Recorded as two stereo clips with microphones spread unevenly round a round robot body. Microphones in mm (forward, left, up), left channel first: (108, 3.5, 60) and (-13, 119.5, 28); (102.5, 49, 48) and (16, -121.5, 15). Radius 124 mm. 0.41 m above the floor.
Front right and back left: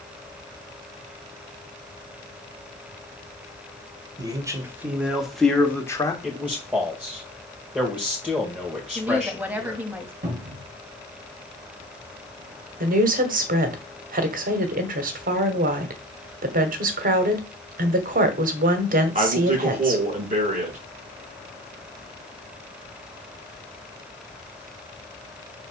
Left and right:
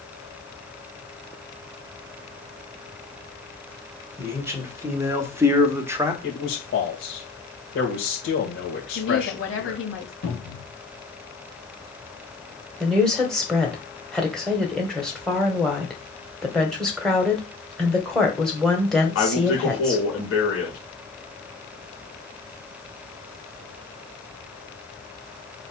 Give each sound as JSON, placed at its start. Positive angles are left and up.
{"t": 4.2, "sound": "a man speaking", "azimuth_deg": 180, "distance_m": 1.9}
{"t": 6.2, "sound": "a man speaking", "azimuth_deg": 60, "distance_m": 2.5}
{"t": 8.9, "sound": "a woman speaking", "azimuth_deg": 60, "distance_m": 2.5}
{"t": 10.2, "sound": "a cupboard door", "azimuth_deg": 105, "distance_m": 4.5}
{"t": 12.8, "sound": "a woman speaking", "azimuth_deg": 155, "distance_m": 1.7}
{"t": 19.1, "sound": "a man speaking", "azimuth_deg": 100, "distance_m": 5.5}